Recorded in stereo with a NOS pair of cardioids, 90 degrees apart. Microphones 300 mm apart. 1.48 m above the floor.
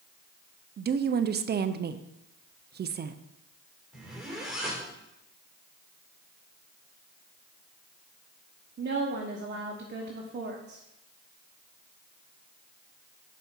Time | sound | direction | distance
0.8 | a woman speaking | 35° right | 0.5 m
3.9 | a zipper | straight ahead | 3.5 m
8.8 | a woman speaking | 35° right | 1.1 m